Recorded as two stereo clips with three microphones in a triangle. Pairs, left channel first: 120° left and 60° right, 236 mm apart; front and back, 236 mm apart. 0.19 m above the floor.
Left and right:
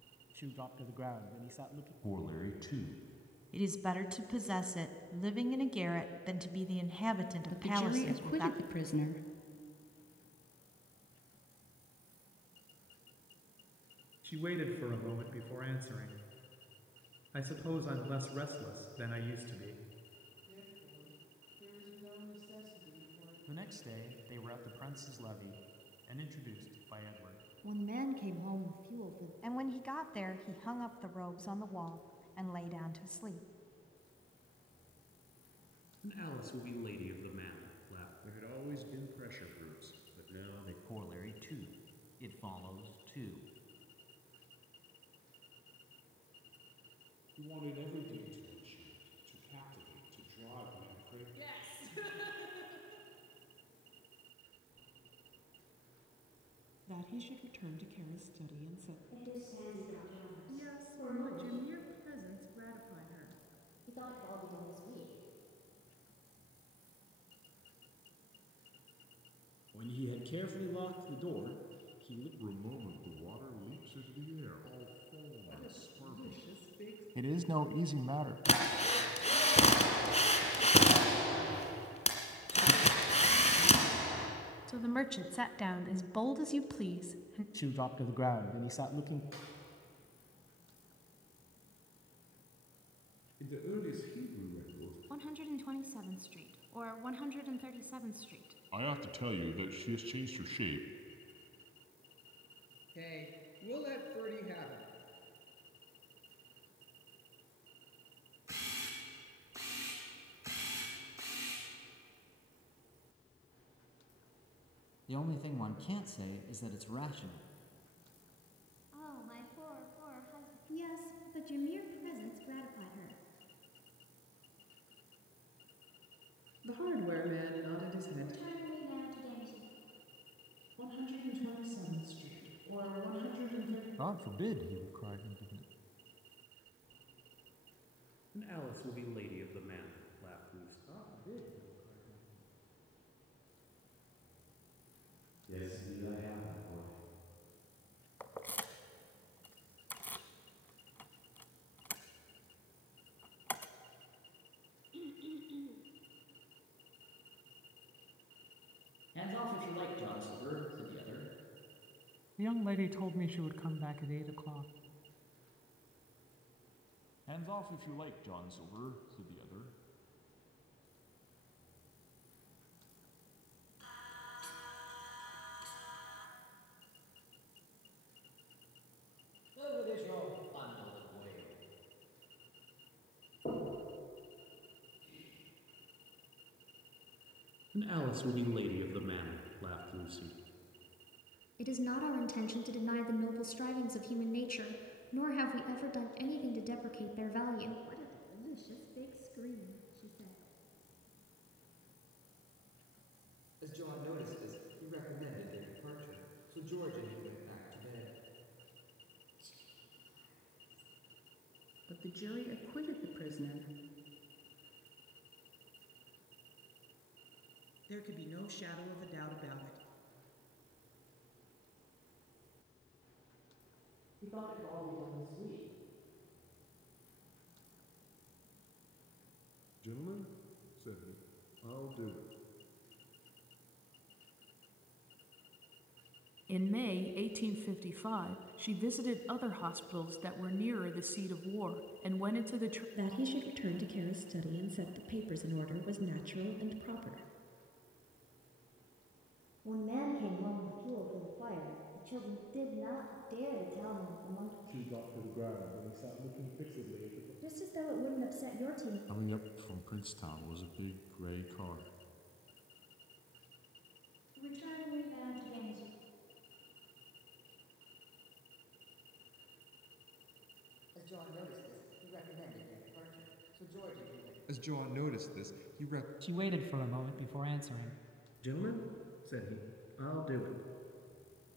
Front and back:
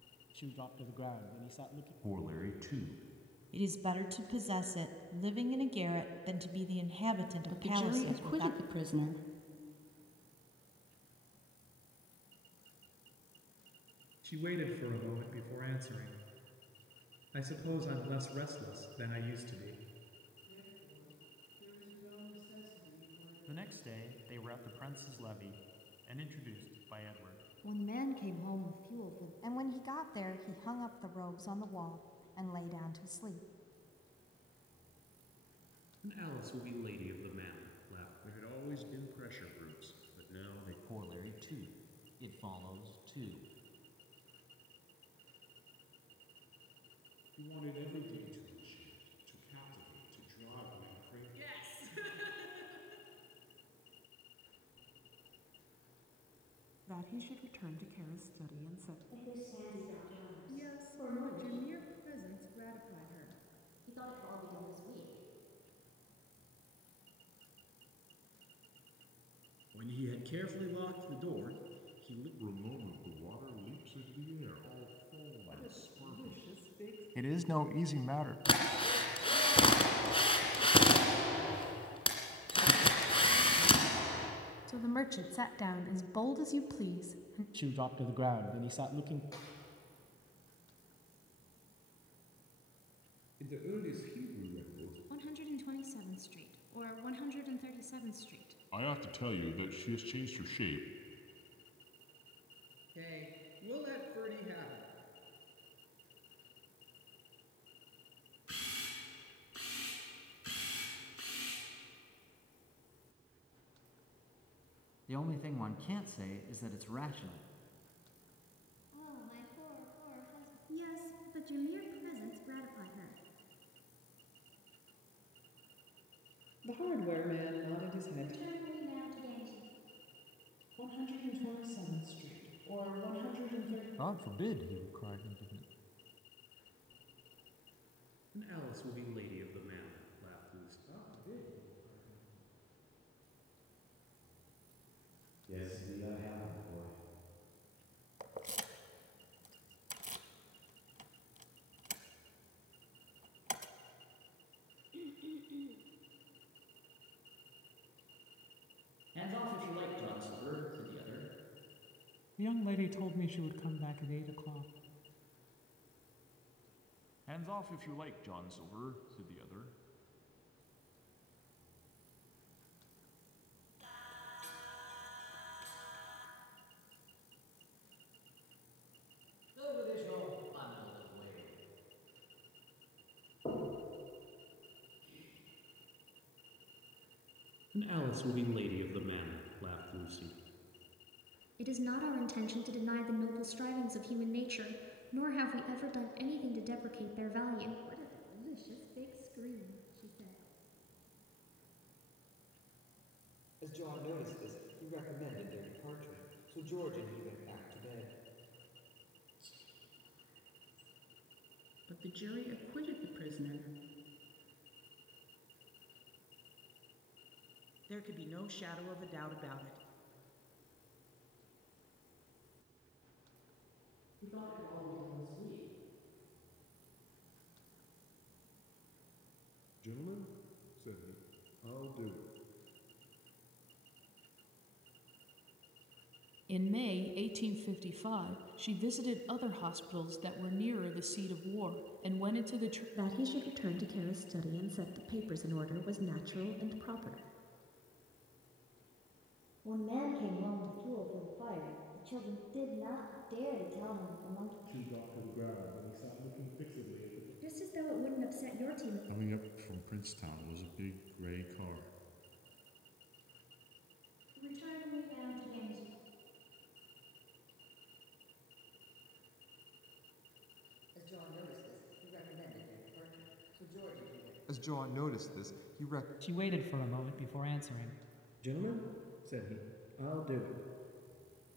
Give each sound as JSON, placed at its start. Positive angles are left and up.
{"t": 0.3, "sound": "a man speaking", "azimuth_deg": 5, "distance_m": 1.1}
{"t": 2.0, "sound": "a man speaking", "azimuth_deg": 135, "distance_m": 1.6}
{"t": 3.5, "sound": "a woman speaking", "azimuth_deg": -145, "distance_m": 1.3}
{"t": 7.5, "sound": "a woman speaking", "azimuth_deg": 125, "distance_m": 1.3}
{"t": 14.2, "sound": "a man speaking", "azimuth_deg": -140, "distance_m": 3.0}
{"t": 20.5, "sound": "a woman speaking", "azimuth_deg": 30, "distance_m": 8.5}
{"t": 23.5, "sound": "a man speaking", "azimuth_deg": -110, "distance_m": 1.7}
{"t": 27.6, "sound": "a woman speaking", "azimuth_deg": -30, "distance_m": 1.5}
{"t": 29.4, "sound": "a woman speaking", "azimuth_deg": 40, "distance_m": 1.1}
{"t": 36.0, "sound": "a man speaking", "azimuth_deg": 150, "distance_m": 2.5}
{"t": 38.2, "sound": "a man speaking", "azimuth_deg": -20, "distance_m": 2.5}
{"t": 40.9, "sound": "a man speaking", "azimuth_deg": -175, "distance_m": 1.6}
{"t": 47.4, "sound": "a man speaking", "azimuth_deg": 5, "distance_m": 4.5}
{"t": 51.4, "sound": "laughter", "azimuth_deg": -170, "distance_m": 4.0}
{"t": 56.9, "sound": "a woman speaking", "azimuth_deg": -105, "distance_m": 1.8}
{"t": 59.1, "sound": "a woman speaking", "azimuth_deg": 70, "distance_m": 7.5}
{"t": 60.5, "sound": "a woman speaking", "azimuth_deg": -45, "distance_m": 3.0}
{"t": 63.9, "sound": "a woman speaking", "azimuth_deg": 175, "distance_m": 8.5}
{"t": 69.7, "sound": "a man speaking", "azimuth_deg": 180, "distance_m": 2.5}
{"t": 72.4, "sound": "a man speaking", "azimuth_deg": -125, "distance_m": 1.9}
{"t": 75.5, "sound": "a woman speaking", "azimuth_deg": 80, "distance_m": 4.0}
{"t": 77.2, "sound": "a man speaking", "azimuth_deg": -90, "distance_m": 1.0}
{"t": 78.5, "sound": "a drill", "azimuth_deg": 65, "distance_m": 2.0}
{"t": 84.7, "sound": "a woman speaking", "azimuth_deg": 40, "distance_m": 1.1}
{"t": 87.5, "sound": "a man speaking", "azimuth_deg": 165, "distance_m": 1.1}
{"t": 89.3, "sound": "a snare drum", "azimuth_deg": -75, "distance_m": 4.0}
{"t": 93.4, "sound": "a man speaking", "azimuth_deg": 135, "distance_m": 3.5}
{"t": 95.1, "sound": "a woman speaking", "azimuth_deg": 25, "distance_m": 1.5}
{"t": 98.7, "sound": "a man speaking", "azimuth_deg": -30, "distance_m": 1.3}
{"t": 103.0, "sound": "a woman speaking", "azimuth_deg": 160, "distance_m": 3.0}
{"t": 108.5, "sound": "a camera shutter", "azimuth_deg": 15, "distance_m": 6.0}
{"t": 115.1, "sound": "a man speaking", "azimuth_deg": 80, "distance_m": 1.2}
{"t": 118.9, "sound": "a woman speaking", "azimuth_deg": 40, "distance_m": 1.8}
{"t": 120.7, "sound": "a woman speaking", "azimuth_deg": 165, "distance_m": 2.0}
{"t": 126.6, "sound": "a woman speaking", "azimuth_deg": -55, "distance_m": 3.5}
{"t": 128.2, "sound": "a woman speaking", "azimuth_deg": 135, "distance_m": 7.0}
{"t": 130.8, "sound": "a woman speaking", "azimuth_deg": -60, "distance_m": 5.0}
{"t": 134.0, "sound": "a man speaking", "azimuth_deg": -25, "distance_m": 1.0}
{"t": 138.3, "sound": "a man speaking", "azimuth_deg": -160, "distance_m": 3.5}
{"t": 140.9, "sound": "a man speaking", "azimuth_deg": 45, "distance_m": 3.5}
{"t": 145.5, "sound": "a man speaking", "azimuth_deg": 120, "distance_m": 8.5}
{"t": 148.2, "sound": "keys jangling", "azimuth_deg": -165, "distance_m": 0.9}
{"t": 154.9, "sound": "throat clearing", "azimuth_deg": -125, "distance_m": 2.0}
{"t": 159.2, "sound": "a man speaking", "azimuth_deg": 150, "distance_m": 6.0}
{"t": 162.4, "sound": "a woman speaking", "azimuth_deg": 20, "distance_m": 1.1}
{"t": 167.3, "sound": "a man speaking", "azimuth_deg": 85, "distance_m": 1.1}
{"t": 173.8, "sound": "singing", "azimuth_deg": 120, "distance_m": 2.5}
{"t": 179.6, "sound": "a man speaking", "azimuth_deg": 175, "distance_m": 8.0}
{"t": 183.4, "sound": "knocking", "azimuth_deg": 65, "distance_m": 8.0}
{"t": 185.0, "sound": "whispering", "azimuth_deg": 165, "distance_m": 6.0}
{"t": 187.7, "sound": "a man speaking", "azimuth_deg": -120, "distance_m": 2.5}
{"t": 191.6, "sound": "a woman speaking", "azimuth_deg": 155, "distance_m": 2.0}
{"t": 197.9, "sound": "a woman speaking", "azimuth_deg": 145, "distance_m": 1.8}
{"t": 203.6, "sound": "a woman speaking", "azimuth_deg": -60, "distance_m": 5.5}
{"t": 209.4, "sound": "whispering", "azimuth_deg": -110, "distance_m": 4.5}
{"t": 211.9, "sound": "a woman speaking", "azimuth_deg": -165, "distance_m": 3.0}
{"t": 217.9, "sound": "a man speaking", "azimuth_deg": 85, "distance_m": 2.0}
{"t": 224.2, "sound": "a woman speaking", "azimuth_deg": 20, "distance_m": 7.5}
{"t": 229.8, "sound": "a man speaking", "azimuth_deg": 55, "distance_m": 2.0}
{"t": 236.5, "sound": "a woman speaking", "azimuth_deg": -135, "distance_m": 1.2}
{"t": 242.9, "sound": "a woman speaking", "azimuth_deg": -110, "distance_m": 2.5}
{"t": 249.7, "sound": "a woman speaking", "azimuth_deg": -115, "distance_m": 4.0}
{"t": 254.7, "sound": "a man speaking", "azimuth_deg": 15, "distance_m": 3.0}
{"t": 257.4, "sound": "a woman speaking", "azimuth_deg": -135, "distance_m": 3.0}
{"t": 259.1, "sound": "a man speaking", "azimuth_deg": 175, "distance_m": 1.3}
{"t": 264.4, "sound": "a woman speaking", "azimuth_deg": 155, "distance_m": 9.0}
{"t": 270.9, "sound": "a woman speaking", "azimuth_deg": 50, "distance_m": 6.5}
{"t": 274.5, "sound": "a woman speaking", "azimuth_deg": -65, "distance_m": 1.4}
{"t": 276.2, "sound": "a man speaking", "azimuth_deg": -20, "distance_m": 1.2}
{"t": 278.4, "sound": "a man speaking", "azimuth_deg": 130, "distance_m": 2.5}